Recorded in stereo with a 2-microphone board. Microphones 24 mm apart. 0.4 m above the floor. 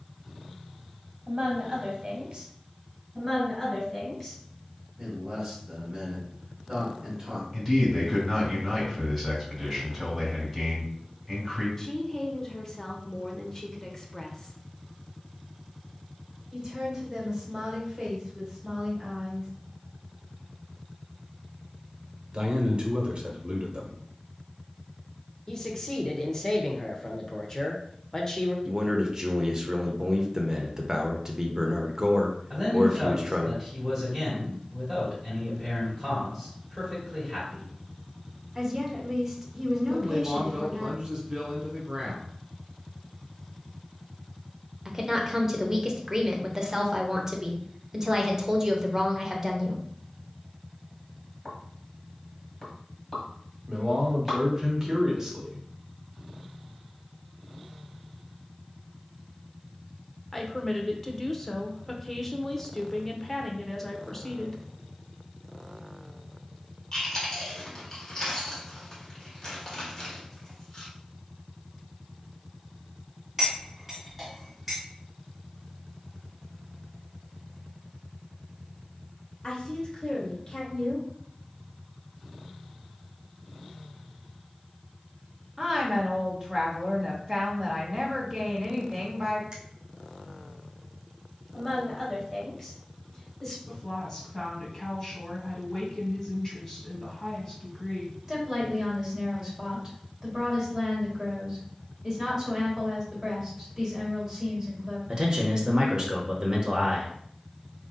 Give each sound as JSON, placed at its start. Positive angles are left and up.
{"t": 1.3, "sound": "a woman speaking", "side_deg": -35, "distance_m": 1.4}
{"t": 3.1, "sound": "a woman speaking", "side_deg": 15, "distance_m": 3.0}
{"t": 5.0, "sound": "a man speaking", "side_deg": -30, "distance_m": 2.0}
{"t": 7.5, "sound": "a man speaking", "side_deg": 0, "distance_m": 2.5}
{"t": 11.8, "sound": "a woman speaking", "side_deg": 20, "distance_m": 1.0}
{"t": 16.5, "sound": "a woman speaking", "side_deg": -30, "distance_m": 2.0}
{"t": 22.3, "sound": "a man speaking", "side_deg": -50, "distance_m": 1.2}
{"t": 25.5, "sound": "a man speaking", "side_deg": 25, "distance_m": 0.9}
{"t": 28.6, "sound": "a man speaking", "side_deg": -25, "distance_m": 0.8}
{"t": 32.5, "sound": "a man speaking", "side_deg": -20, "distance_m": 2.5}
{"t": 38.5, "sound": "a woman speaking", "side_deg": -20, "distance_m": 1.0}
{"t": 39.9, "sound": "a man speaking", "side_deg": -40, "distance_m": 2.0}
{"t": 44.9, "sound": "a woman speaking", "side_deg": -20, "distance_m": 0.9}
{"t": 51.5, "sound": "a pop", "side_deg": 10, "distance_m": 1.6}
{"t": 53.7, "sound": "a man speaking", "side_deg": -25, "distance_m": 1.2}
{"t": 60.3, "sound": "a woman speaking", "side_deg": 10, "distance_m": 0.8}
{"t": 66.9, "sound": "chewing", "side_deg": 20, "distance_m": 1.4}
{"t": 73.4, "sound": "cutlery clinking", "side_deg": -5, "distance_m": 2.0}
{"t": 79.4, "sound": "a woman speaking", "side_deg": 25, "distance_m": 1.3}
{"t": 85.6, "sound": "a woman speaking", "side_deg": -15, "distance_m": 1.0}
{"t": 89.5, "sound": "a finger snap", "side_deg": -30, "distance_m": 1.4}
{"t": 91.5, "sound": "a woman speaking", "side_deg": 10, "distance_m": 1.6}
{"t": 93.7, "sound": "a woman speaking", "side_deg": 20, "distance_m": 2.0}
{"t": 98.3, "sound": "a woman speaking", "side_deg": -15, "distance_m": 2.0}
{"t": 105.1, "sound": "a man speaking", "side_deg": -30, "distance_m": 0.9}